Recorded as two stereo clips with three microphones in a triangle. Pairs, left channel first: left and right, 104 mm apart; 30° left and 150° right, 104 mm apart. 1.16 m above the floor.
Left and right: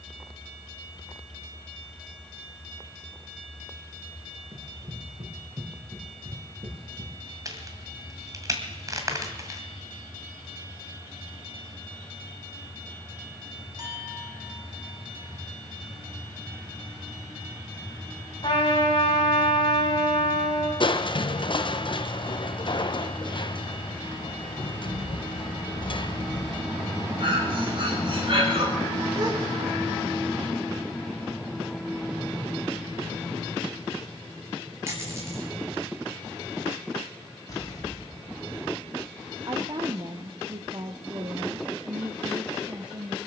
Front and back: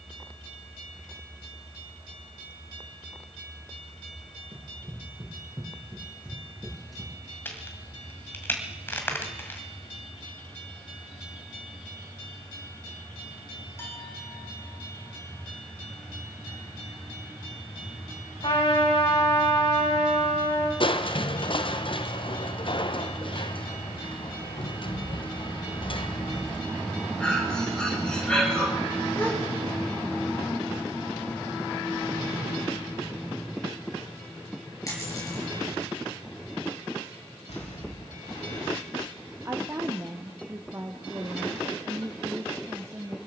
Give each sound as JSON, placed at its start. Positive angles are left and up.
{"t": 4.5, "sound": "running footsteps", "azimuth_deg": -105, "distance_m": 3.0}
{"t": 7.5, "sound": "a crack", "azimuth_deg": -35, "distance_m": 1.9}
{"t": 13.8, "sound": "a clink", "azimuth_deg": -35, "distance_m": 3.0}
{"t": 18.4, "sound": "a trumpet", "azimuth_deg": 55, "distance_m": 3.0}
{"t": 20.8, "sound": "crushing", "azimuth_deg": 60, "distance_m": 0.7}
{"t": 27.2, "sound": "breathing", "azimuth_deg": -50, "distance_m": 4.5}
{"t": 29.2, "sound": "a gasp", "azimuth_deg": -35, "distance_m": 5.0}
{"t": 34.9, "sound": "a dropped coin", "azimuth_deg": -25, "distance_m": 4.0}
{"t": 37.5, "sound": "an explosion", "azimuth_deg": 35, "distance_m": 4.5}
{"t": 39.5, "sound": "a woman speaking", "azimuth_deg": -95, "distance_m": 0.8}